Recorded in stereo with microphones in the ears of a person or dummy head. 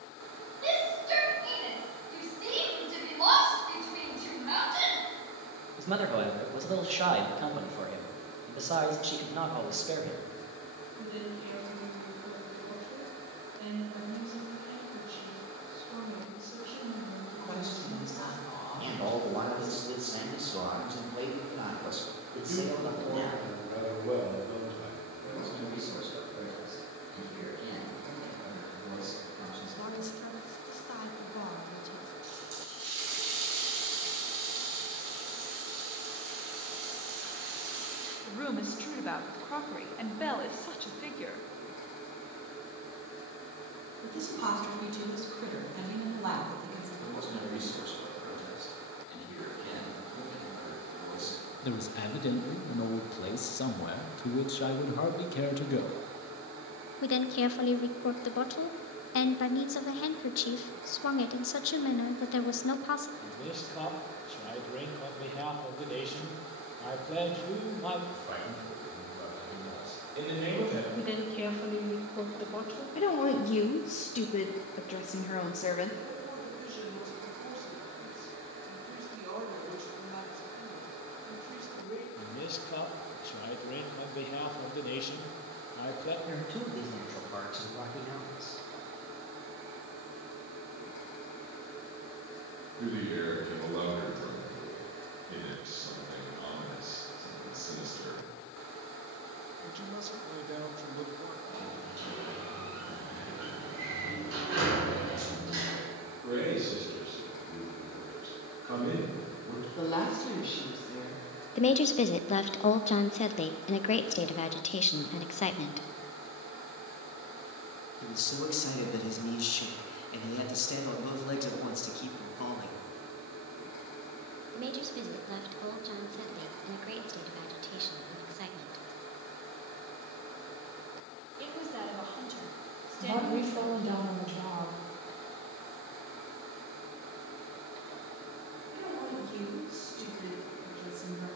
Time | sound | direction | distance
0.6 | a shout | 80° right | 5 m
5.8 | a man speaking | 40° right (ahead or behind) | 1.4 m
11.0 | a woman speaking | 80° right | 5.5 m
17.3 | a woman speaking | 15° left (ahead or behind) | 2.5 m
18.8 | a man speaking | 35° right (ahead or behind) | 2.5 m
22.3 | a man speaking | 65° right (ahead or behind) | 3.5 m
25.2 | a man speaking | 65° right (ahead or behind) | 5.5 m
29.8 | a woman speaking | 70° left (ahead or behind) | 1.1 m
32.2 | a running tap | 70° right (ahead or behind) | 2.5 m
38.3 | a woman speaking | 5° left (ahead or behind) | 1.0 m
44.0 | a woman speaking | 65° right (ahead or behind) | 3 m
47.0 | a man speaking | 80° right | 5.5 m
51.6 | a man speaking | 60° left (ahead or behind) | 0.8 m
57.0 | a woman speaking | 80° left | 0.6 m
63.2 | a man speaking | centre (ahead or behind) | 1.8 m
68.1 | a man speaking | 65° right (ahead or behind) | 4.5 m
71.0 | a woman speaking | 5° left (ahead or behind) | 1.8 m
73.0 | a woman speaking | 40° left (ahead or behind) | 0.6 m
76.0 | a woman speaking | 80° right | 3 m
82.2 | a man speaking | 50° left (ahead or behind) | 1.1 m
86.3 | a man speaking | centre (ahead or behind) | 1.4 m
92.8 | a man speaking | 75° right (ahead or behind) | 2 m
99.6 | a man speaking | 55° right (ahead or behind) | 1.7 m
101.5 | a sliding door | 75° right (ahead or behind) | 5 m
106.2 | a man speaking | 55° right (ahead or behind) | 3 m
109.8 | a woman speaking | 20° left (ahead or behind) | 2.5 m
111.5 | a woman speaking | 40° left (ahead or behind) | 0.5 m
118.0 | a man speaking | 85° left | 1.5 m
124.5 | a woman speaking | 45° right (ahead or behind) | 1.1 m
131.4 | a woman speaking | 15° right (ahead or behind) | 2 m
133.0 | a woman speaking | 40° right (ahead or behind) | 2.5 m
138.7 | a woman speaking | 65° right (ahead or behind) | 5 m